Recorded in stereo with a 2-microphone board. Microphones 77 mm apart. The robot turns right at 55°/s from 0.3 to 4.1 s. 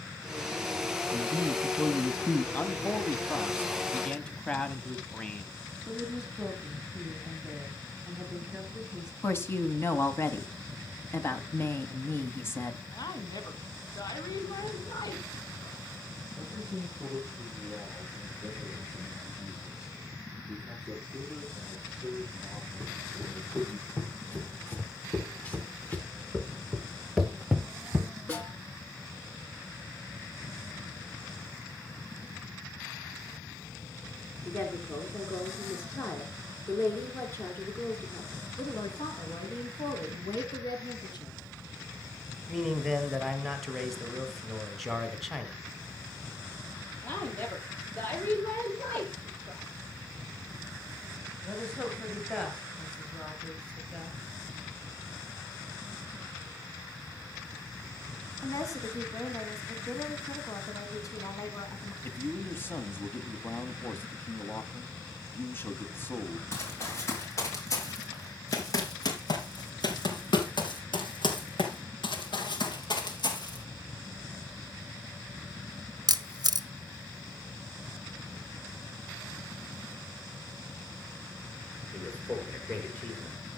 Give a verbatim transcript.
Indeed, the toilet his feet, unholy thoughts began to crowd into his brain. The lid was broken here and there, and had been carefully placed. Of course, you know already about May and me, he said. I never diary in my life. Everything poetry realized in decoration and usage becomes a bitter and absurd novel for the city. And going to Miss Tyler, the lady who had charge of the girls' department. Little Lord Fauntleroy leaned forward and waved the red handkerchief. Meaning then that I'm not to raise the roof nor jar the china. I never diary in my life. Let us hope for the best, Missus Rogers said that. And most of the people in there were bitterly critical of the way routine I wore up. If you and your sons will get me the brown horse of the King of Lochlan, you shall get sold. He was full of a great achievement.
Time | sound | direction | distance
1.1 | a man speaking | 50° right | 1.4 m
2.5 | a man speaking | 25° left (ahead or behind) | 1.2 m
5.9 | a woman speaking | 10° right (ahead or behind) | 3 m
9.2 | a woman speaking | 30° left (ahead or behind) | 1.2 m
12.9 | a woman speaking | 55° left (ahead or behind) | 2 m
16.4 | a man speaking | 5° right (ahead or behind) | 8.5 m
22.8 | running footsteps | 30° left (ahead or behind) | 5 m
28.3 | a snare drum | 20° left (ahead or behind) | 9.5 m
34.5 | a woman speaking | 25° left (ahead or behind) | 4 m
38.6 | a woman speaking | 65° left (ahead or behind) | 3 m
42.5 | a man speaking | centre (ahead or behind) | 1.7 m
47.0 | a woman speaking | 25° left (ahead or behind) | 5.5 m
51.4 | a woman speaking | 10° left (ahead or behind) | 4 m
58.4 | a woman speaking | 45° left (ahead or behind) | 2 m
62.0 | a man speaking | 25° left (ahead or behind) | 1.3 m
66.5 | running footsteps | 35° left (ahead or behind) | 5.5 m
73.5 | an explosion | 20° left (ahead or behind) | 7 m
76.1 | a camera shutter | 55° right (ahead or behind) | 0.7 m
81.9 | a man speaking | 20° left (ahead or behind) | 5 m